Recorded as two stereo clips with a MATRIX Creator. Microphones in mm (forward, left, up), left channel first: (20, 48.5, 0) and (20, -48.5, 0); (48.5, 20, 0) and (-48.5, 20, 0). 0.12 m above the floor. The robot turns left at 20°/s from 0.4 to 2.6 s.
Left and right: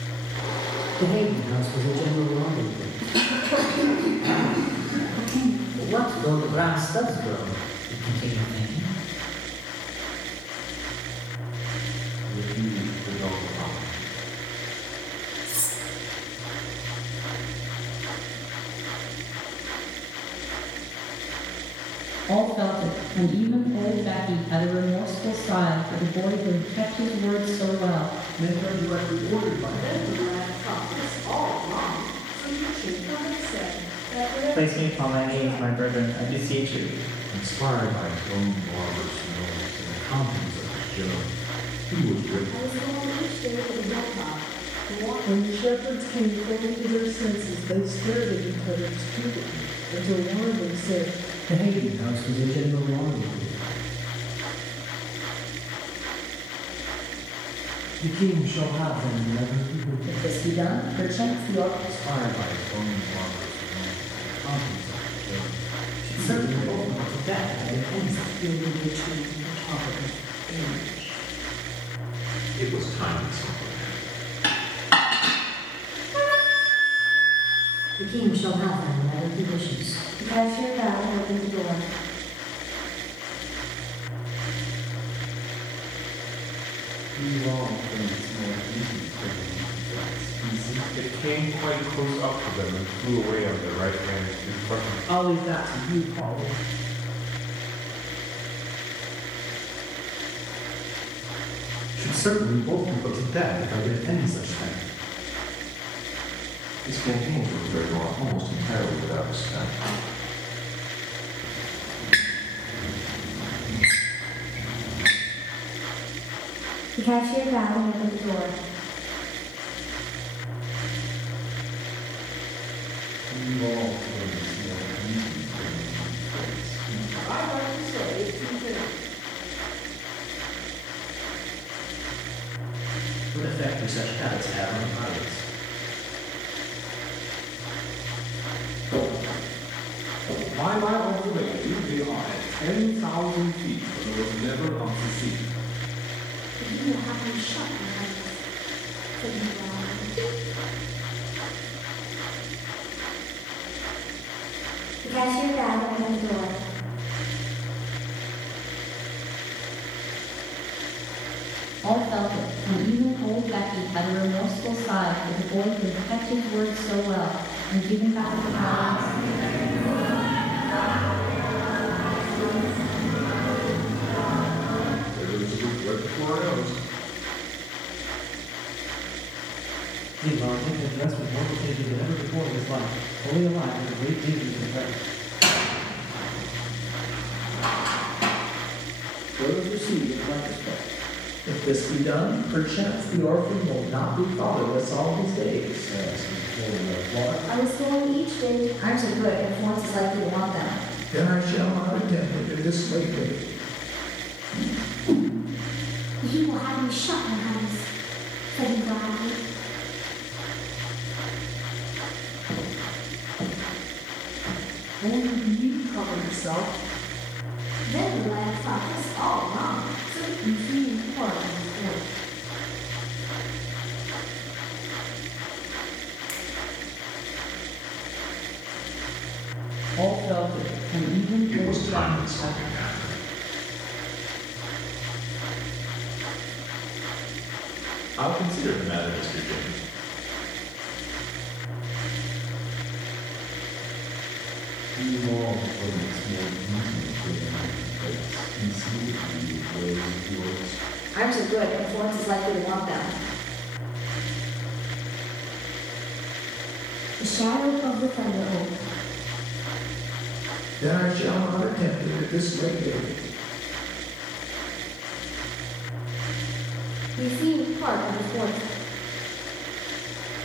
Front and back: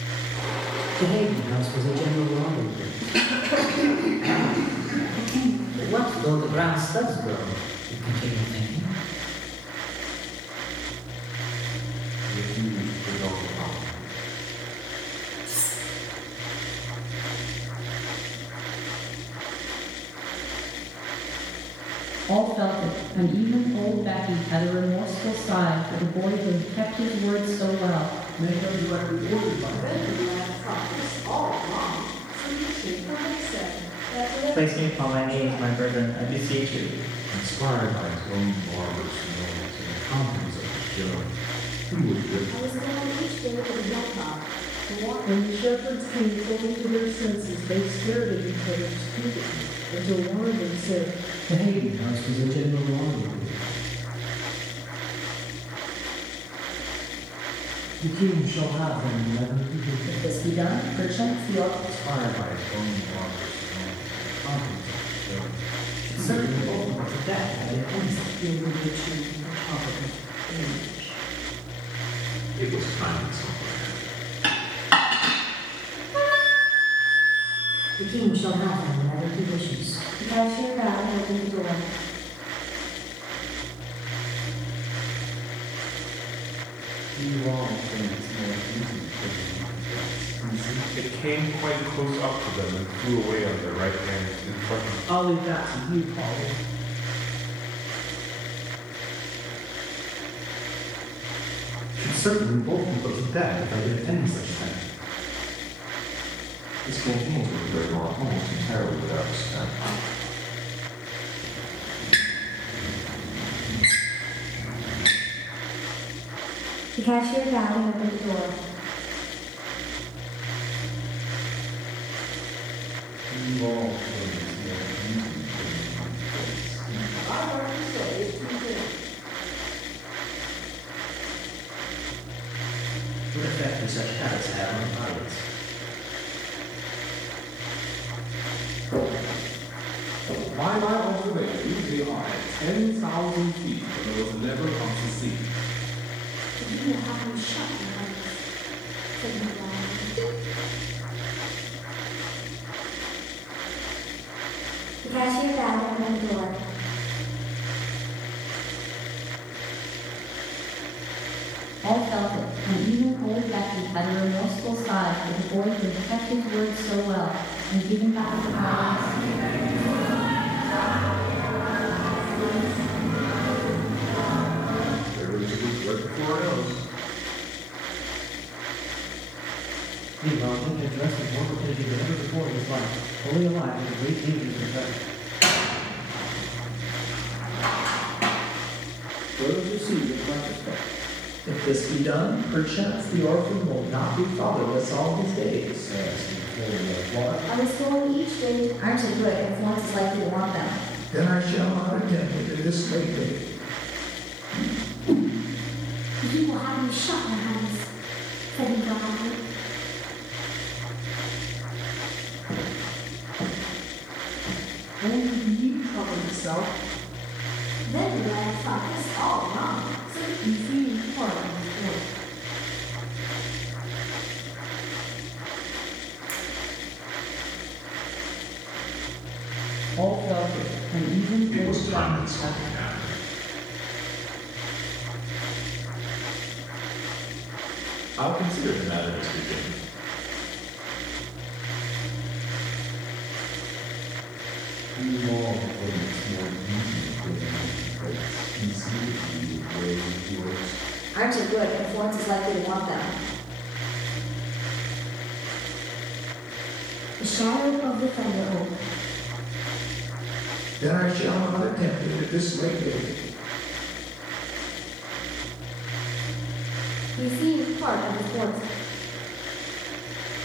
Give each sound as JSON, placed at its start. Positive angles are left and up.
{"t": 1.0, "sound": "a man speaking", "azimuth_deg": -90, "distance_m": 1.1}
{"t": 3.0, "sound": "throat clearing", "azimuth_deg": -100, "distance_m": 0.8}
{"t": 5.8, "sound": "a man speaking", "azimuth_deg": 85, "distance_m": 1.4}
{"t": 12.3, "sound": "a man speaking", "azimuth_deg": 70, "distance_m": 1.7}
{"t": 15.5, "sound": "cutlery clinking", "azimuth_deg": 65, "distance_m": 0.6}
{"t": 22.3, "sound": "a woman speaking", "azimuth_deg": 125, "distance_m": 1.5}
{"t": 28.4, "sound": "a man speaking", "azimuth_deg": -170, "distance_m": 1.7}
{"t": 29.7, "sound": "a woman speaking", "azimuth_deg": -10, "distance_m": 1.2}
{"t": 33.1, "sound": "a woman speaking", "azimuth_deg": -40, "distance_m": 1.8}
{"t": 34.5, "sound": "a man speaking", "azimuth_deg": -55, "distance_m": 1.1}
{"t": 37.3, "sound": "a man speaking", "azimuth_deg": 20, "distance_m": 1.2}
{"t": 42.5, "sound": "a woman speaking", "azimuth_deg": -90, "distance_m": 1.8}
{"t": 45.2, "sound": "a woman speaking", "azimuth_deg": -60, "distance_m": 1.7}
{"t": 51.5, "sound": "a man speaking", "azimuth_deg": -155, "distance_m": 1.3}
{"t": 58.0, "sound": "a woman speaking", "azimuth_deg": -155, "distance_m": 1.3}
{"t": 60.1, "sound": "a man speaking", "azimuth_deg": -105, "distance_m": 1.9}
{"t": 61.8, "sound": "a man speaking", "azimuth_deg": -50, "distance_m": 1.2}
{"t": 66.0, "sound": "a man speaking", "azimuth_deg": 40, "distance_m": 1.6}
{"t": 68.4, "sound": "a woman speaking", "azimuth_deg": 10, "distance_m": 1.1}
{"t": 72.6, "sound": "a man speaking", "azimuth_deg": -150, "distance_m": 1.1}
{"t": 74.4, "sound": "dishes clattering", "azimuth_deg": 130, "distance_m": 0.8}
{"t": 76.1, "sound": "a flute", "azimuth_deg": -125, "distance_m": 0.7}
{"t": 78.0, "sound": "a woman speaking", "azimuth_deg": 10, "distance_m": 1.4}
{"t": 80.2, "sound": "a woman speaking", "azimuth_deg": -135, "distance_m": 1.4}
{"t": 87.2, "sound": "a man speaking", "azimuth_deg": -5, "distance_m": 1.1}
{"t": 91.0, "sound": "a man speaking", "azimuth_deg": -95, "distance_m": 1.7}
{"t": 95.1, "sound": "a woman speaking", "azimuth_deg": 125, "distance_m": 1.8}
{"t": 102.0, "sound": "a man speaking", "azimuth_deg": -145, "distance_m": 1.4}
{"t": 106.9, "sound": "a man speaking", "azimuth_deg": -35, "distance_m": 1.4}
{"t": 109.8, "sound": "crushing", "azimuth_deg": -10, "distance_m": 0.9}
{"t": 111.4, "sound": "a squeak", "azimuth_deg": -15, "distance_m": 0.8}
{"t": 117.0, "sound": "a woman speaking", "azimuth_deg": -65, "distance_m": 1.1}
{"t": 123.3, "sound": "a man speaking", "azimuth_deg": -75, "distance_m": 1.8}
{"t": 127.1, "sound": "a woman speaking", "azimuth_deg": 165, "distance_m": 1.7}
{"t": 133.3, "sound": "a man speaking", "azimuth_deg": -165, "distance_m": 1.7}
{"t": 138.9, "sound": "tapping", "azimuth_deg": -50, "distance_m": 1.1}
{"t": 140.5, "sound": "a man speaking", "azimuth_deg": 145, "distance_m": 1.2}
{"t": 146.6, "sound": "a woman speaking", "azimuth_deg": -20, "distance_m": 1.2}
{"t": 150.2, "sound": "a cowbell", "azimuth_deg": -35, "distance_m": 1.3}
{"t": 155.0, "sound": "a woman speaking", "azimuth_deg": 145, "distance_m": 1.8}
{"t": 161.8, "sound": "a woman speaking", "azimuth_deg": 155, "distance_m": 1.2}
{"t": 168.2, "sound": "singing", "azimuth_deg": 150, "distance_m": 0.8}
{"t": 175.1, "sound": "a man speaking", "azimuth_deg": 50, "distance_m": 1.2}
{"t": 180.2, "sound": "a man speaking", "azimuth_deg": 125, "distance_m": 1.4}
{"t": 185.4, "sound": "a door slam", "azimuth_deg": -65, "distance_m": 1.6}
{"t": 189.4, "sound": "a man speaking", "azimuth_deg": 110, "distance_m": 1.2}
{"t": 191.5, "sound": "a man speaking", "azimuth_deg": 85, "distance_m": 1.4}
{"t": 195.7, "sound": "a man speaking", "azimuth_deg": 70, "distance_m": 1.9}
{"t": 197.5, "sound": "a woman speaking", "azimuth_deg": -35, "distance_m": 1.8}
{"t": 198.8, "sound": "a woman speaking", "azimuth_deg": -120, "distance_m": 1.4}
{"t": 201.1, "sound": "a man speaking", "azimuth_deg": -105, "distance_m": 1.8}
{"t": 204.5, "sound": "a whoosh", "azimuth_deg": -30, "distance_m": 1.3}
{"t": 206.2, "sound": "a woman speaking", "azimuth_deg": -15, "distance_m": 1.1}
{"t": 212.5, "sound": "footsteps", "azimuth_deg": -25, "distance_m": 1.3}
{"t": 215.0, "sound": "a woman speaking", "azimuth_deg": -145, "distance_m": 1.5}
{"t": 217.8, "sound": "a woman speaking", "azimuth_deg": -45, "distance_m": 1.7}
{"t": 220.4, "sound": "a woman speaking", "azimuth_deg": 70, "distance_m": 1.1}
{"t": 226.3, "sound": "a finger snap", "azimuth_deg": 165, "distance_m": 0.8}
{"t": 230.0, "sound": "a woman speaking", "azimuth_deg": -15, "distance_m": 1.6}
{"t": 231.5, "sound": "a man speaking", "azimuth_deg": 165, "distance_m": 1.7}
{"t": 238.2, "sound": "a man speaking", "azimuth_deg": 175, "distance_m": 1.1}
{"t": 245.0, "sound": "a man speaking", "azimuth_deg": -20, "distance_m": 1.6}
{"t": 251.1, "sound": "a woman speaking", "azimuth_deg": -15, "distance_m": 1.3}
{"t": 257.2, "sound": "a woman speaking", "azimuth_deg": 70, "distance_m": 1.8}
{"t": 260.8, "sound": "a man speaking", "azimuth_deg": -75, "distance_m": 1.6}
{"t": 267.2, "sound": "a woman speaking", "azimuth_deg": -145, "distance_m": 1.1}